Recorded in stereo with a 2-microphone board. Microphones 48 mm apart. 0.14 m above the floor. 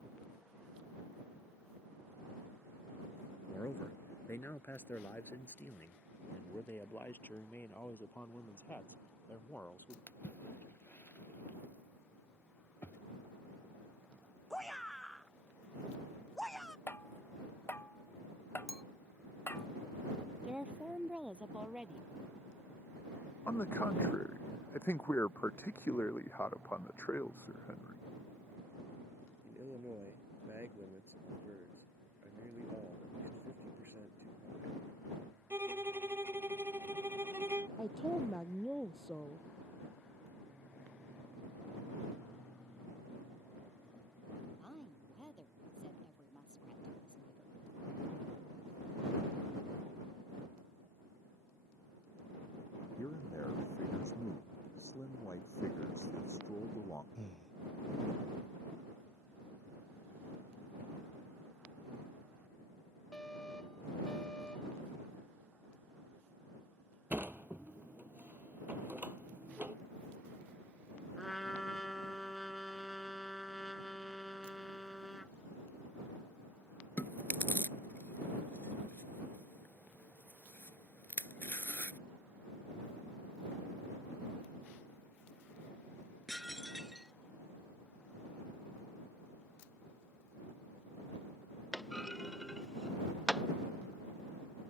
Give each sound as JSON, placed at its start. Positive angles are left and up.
{"t": 3.5, "sound": "a man speaking", "side_deg": 50}
{"t": 10.1, "sound": "a splash", "side_deg": 45}
{"t": 14.5, "sound": "a shout", "side_deg": 10}
{"t": 16.9, "sound": "tapping", "side_deg": 45}
{"t": 18.7, "sound": "a clink", "side_deg": -15}
{"t": 20.4, "sound": "a woman speaking", "side_deg": -25}
{"t": 23.5, "sound": "a man speaking", "side_deg": 50}
{"t": 29.4, "sound": "a man speaking", "side_deg": -55}
{"t": 35.5, "sound": "a violin", "side_deg": -55}
{"t": 37.8, "sound": "a woman speaking", "side_deg": 10}
{"t": 44.6, "sound": "a woman speaking", "side_deg": 15}
{"t": 53.0, "sound": "a man speaking", "side_deg": 75}
{"t": 57.1, "sound": "breathing", "side_deg": 15}
{"t": 63.1, "sound": "an alarm", "side_deg": 15}
{"t": 67.1, "sound": "a sliding door", "side_deg": -40}
{"t": 71.2, "sound": "a trumpet", "side_deg": 10}
{"t": 77.0, "sound": "chewing", "side_deg": 40}
{"t": 86.3, "sound": "dishes clattering", "side_deg": -5}
{"t": 91.7, "sound": "a clunk", "side_deg": 5}